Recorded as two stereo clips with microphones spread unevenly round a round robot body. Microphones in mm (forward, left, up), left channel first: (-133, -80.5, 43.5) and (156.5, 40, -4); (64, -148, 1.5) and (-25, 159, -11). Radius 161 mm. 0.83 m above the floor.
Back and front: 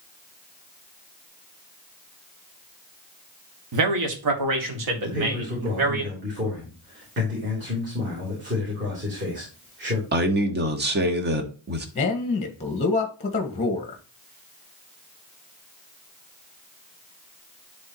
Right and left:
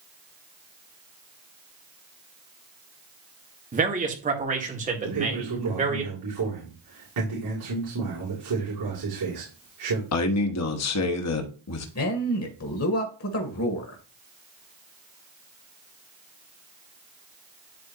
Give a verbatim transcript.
Various preparations had been made. Very before him, and the answering smile that flitted across his face. Sure. I need not say that with... Then it blew up with a roar.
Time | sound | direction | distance
3.7 | a man speaking | 40° left | 1.3 m
5.0 | a man speaking | 80° left | 3 m
10.1 | a man speaking | 30° right | 1.2 m
11.9 | a man speaking | 90° right | 1.2 m